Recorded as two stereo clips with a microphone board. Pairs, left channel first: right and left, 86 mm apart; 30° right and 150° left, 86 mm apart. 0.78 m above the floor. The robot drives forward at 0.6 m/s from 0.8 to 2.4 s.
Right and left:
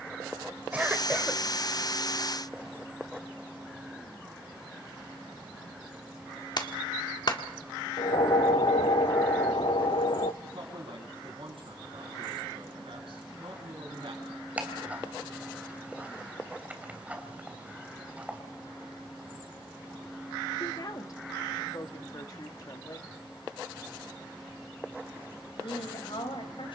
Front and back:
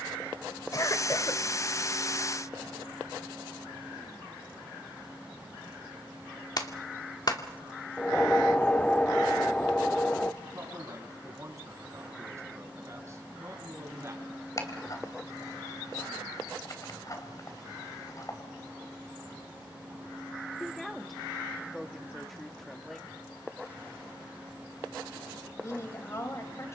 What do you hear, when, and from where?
0.7 s a cough: 20° left, 2.5 m
6.6 s a clap: 65° right, 2 m
8.0 s a whoosh: 105° right, 0.7 m
10.4 s a man speaking: 95° left, 5.5 m
14.6 s ticking: 15° left, 3 m
20.6 s a woman speaking: 120° right, 1.6 m
25.6 s a woman speaking: 85° right, 5 m